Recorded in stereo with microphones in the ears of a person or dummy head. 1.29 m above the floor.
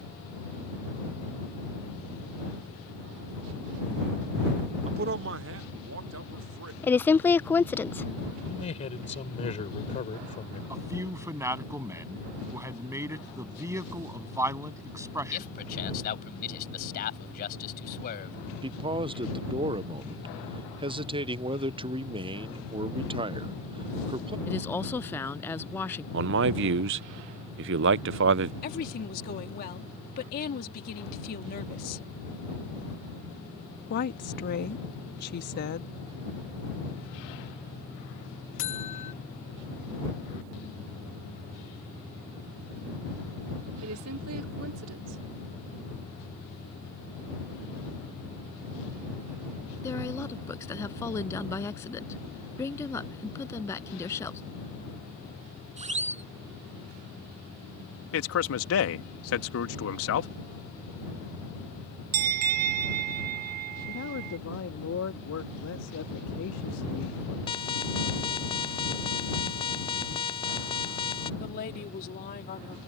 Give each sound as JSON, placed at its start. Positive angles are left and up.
{"t": 4.8, "sound": "a man speaking", "side_deg": -35}
{"t": 6.8, "sound": "a woman speaking", "side_deg": 15}
{"t": 8.4, "sound": "a man speaking", "side_deg": 40}
{"t": 10.7, "sound": "a man speaking", "side_deg": -15}
{"t": 15.3, "sound": "a man speaking", "side_deg": 50}
{"t": 18.6, "sound": "a man speaking", "side_deg": -25}
{"t": 24.5, "sound": "a woman speaking", "side_deg": 10}
{"t": 26.1, "sound": "a man speaking", "side_deg": -60}
{"t": 28.6, "sound": "a woman speaking", "side_deg": 50}
{"t": 33.9, "sound": "a woman speaking", "side_deg": 55}
{"t": 38.6, "sound": "a buzzer", "side_deg": 40}
{"t": 43.8, "sound": "a woman speaking", "side_deg": -80}
{"t": 49.8, "sound": "a woman speaking", "side_deg": 15}
{"t": 55.8, "sound": "a siren", "side_deg": -35}
{"t": 58.1, "sound": "a man speaking", "side_deg": 80}
{"t": 62.1, "sound": "a bell", "side_deg": -50}
{"t": 63.9, "sound": "a man speaking", "side_deg": 80}
{"t": 67.5, "sound": "an alarm", "side_deg": 30}
{"t": 71.4, "sound": "a woman speaking", "side_deg": 45}